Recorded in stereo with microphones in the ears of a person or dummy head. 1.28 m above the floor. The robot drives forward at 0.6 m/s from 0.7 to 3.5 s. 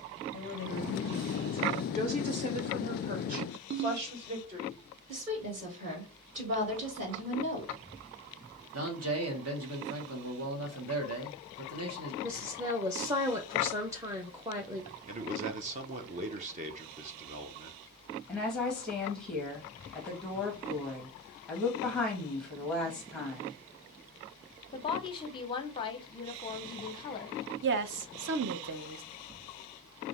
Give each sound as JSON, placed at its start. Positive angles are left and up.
{"t": 0.3, "sound": "a woman speaking", "side_deg": 60, "distance_m": 0.9}
{"t": 1.9, "sound": "a woman speaking", "side_deg": -40, "distance_m": 3.0}
{"t": 3.7, "sound": "a ringtone", "side_deg": -65, "distance_m": 0.6}
{"t": 5.1, "sound": "a woman speaking", "side_deg": -45, "distance_m": 2.5}
{"t": 8.7, "sound": "a man speaking", "side_deg": -80, "distance_m": 1.2}
{"t": 12.2, "sound": "a woman speaking", "side_deg": -15, "distance_m": 0.6}
{"t": 15.1, "sound": "a man speaking", "side_deg": -40, "distance_m": 0.7}
{"t": 18.3, "sound": "a woman speaking", "side_deg": 0, "distance_m": 2.0}
{"t": 24.7, "sound": "a woman speaking", "side_deg": 25, "distance_m": 0.8}
{"t": 27.6, "sound": "a woman speaking", "side_deg": -65, "distance_m": 0.6}